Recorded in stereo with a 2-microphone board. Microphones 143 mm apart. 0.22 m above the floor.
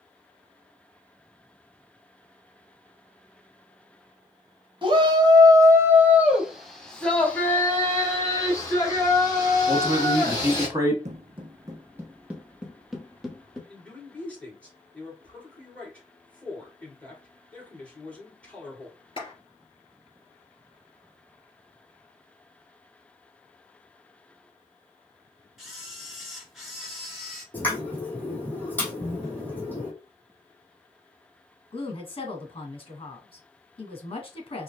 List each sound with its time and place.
4.8 s a shout: 35° right (ahead or behind), 1.3 m; by 10.7 s 30° left (ahead or behind), 3 m
9.7 s a man speaking: 20° right (ahead or behind), 1.2 m
11.1 s footsteps: 55° right (ahead or behind), 0.6 m; by 13.6 s centre (ahead or behind), 2 m
13.7 s a man speaking: 10° left (ahead or behind), 3.5 m
19.2 s a clap: 35° left (ahead or behind), 3.5 m
25.6 s a camera shutter: 5° right (ahead or behind), 2.5 m
27.5 s a pop: 10° left (ahead or behind), 2 m
29.0 s breathing: 35° left (ahead or behind), 3 m
31.7 s a woman speaking: 40° left (ahead or behind), 1.6 m